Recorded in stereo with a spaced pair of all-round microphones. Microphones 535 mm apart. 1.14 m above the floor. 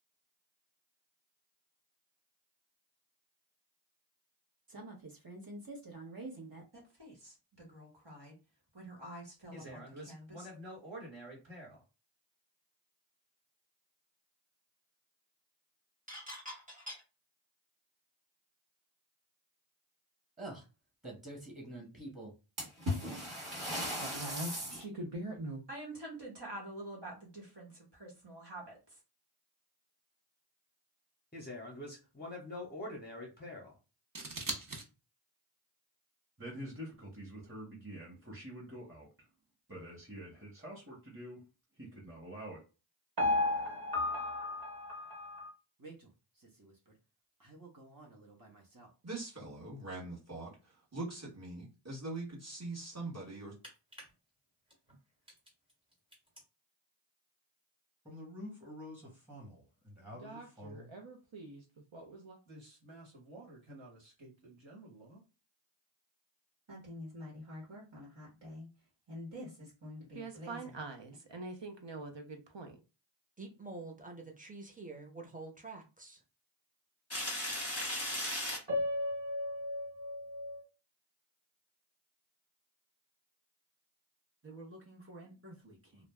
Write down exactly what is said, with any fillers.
Some of his friends insisted on raising that... That face, the girl cried, when her eyes fell his upon the was canvas. One of no ordinary peril. Ugh, the dirty, ignorant people. She could bear it no. I am tempted to add a little about the difference of personal habits. His errand was one of no ordinary peril. Then his difficulties with her began, for she would go out, but as he had his housework to do, he could not allow it. Rachel, Sissy whispered, I will go on a little by myself. This fellow, ran the thought, looks at me as though he could see somebody or... From the roof arose a funnel, and out Doctor, of the funnel... Doctor, ever pleased with what was left? This mass of water cannot escape the general law. Hunting is mighty hard work on a hot day, and this is going to be He has fine eyes, and I think no other good point. Deep mold under the trees here would hold tracks. They were looking for an earthly king.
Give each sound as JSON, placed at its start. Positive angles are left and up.
{"t": 4.7, "sound": "a woman speaking", "side_deg": -40, "distance_m": 0.9}
{"t": 6.7, "sound": "a woman speaking", "side_deg": -50, "distance_m": 1.2}
{"t": 9.5, "sound": "a man speaking", "side_deg": -55, "distance_m": 1.5}
{"t": 16.1, "sound": "dishes clattering", "side_deg": -15, "distance_m": 1.2}
{"t": 20.4, "sound": "a man speaking", "side_deg": -15, "distance_m": 0.7}
{"t": 22.6, "sound": "a splash", "side_deg": -55, "distance_m": 1.7}
{"t": 24.0, "sound": "a woman speaking", "side_deg": -80, "distance_m": 0.7}
{"t": 25.7, "sound": "a woman speaking", "side_deg": -50, "distance_m": 1.1}
{"t": 31.3, "sound": "a man speaking", "side_deg": 20, "distance_m": 0.7}
{"t": 34.1, "sound": "scissors", "side_deg": -40, "distance_m": 0.5}
{"t": 36.4, "sound": "a man speaking", "side_deg": -25, "distance_m": 0.7}
{"t": 43.2, "sound": "a piano", "side_deg": -45, "distance_m": 1.0}
{"t": 45.8, "sound": "a man speaking", "side_deg": -40, "distance_m": 0.8}
{"t": 49.0, "sound": "a man speaking", "side_deg": -30, "distance_m": 1.2}
{"t": 53.6, "sound": "crushing", "side_deg": -10, "distance_m": 1.4}
{"t": 58.0, "sound": "a man speaking", "side_deg": -5, "distance_m": 1.5}
{"t": 60.1, "sound": "a woman speaking", "side_deg": -60, "distance_m": 0.6}
{"t": 62.5, "sound": "a man speaking", "side_deg": -60, "distance_m": 1.3}
{"t": 66.7, "sound": "a woman speaking", "side_deg": -60, "distance_m": 1.2}
{"t": 70.2, "sound": "a woman speaking", "side_deg": -55, "distance_m": 0.6}
{"t": 73.4, "sound": "a woman speaking", "side_deg": -15, "distance_m": 0.6}
{"t": 77.1, "sound": "frying", "side_deg": 25, "distance_m": 0.8}
{"t": 78.7, "sound": "a piano", "side_deg": -50, "distance_m": 1.3}
{"t": 84.4, "sound": "a man speaking", "side_deg": -25, "distance_m": 0.9}